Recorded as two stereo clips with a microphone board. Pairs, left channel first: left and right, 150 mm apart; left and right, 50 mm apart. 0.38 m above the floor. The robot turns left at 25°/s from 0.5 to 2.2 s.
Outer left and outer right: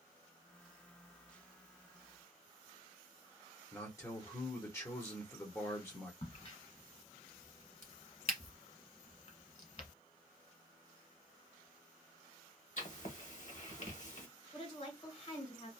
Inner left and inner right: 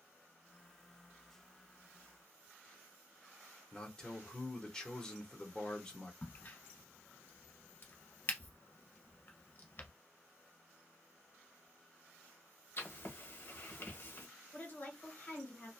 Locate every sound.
3.7 s a man speaking: 20° left (ahead or behind), 0.8 m
6.2 s a crack: 50° left (ahead or behind), 0.9 m
12.8 s writing: 55° left (ahead or behind), 1.0 m
14.5 s a woman speaking: 45° left (ahead or behind), 2.0 m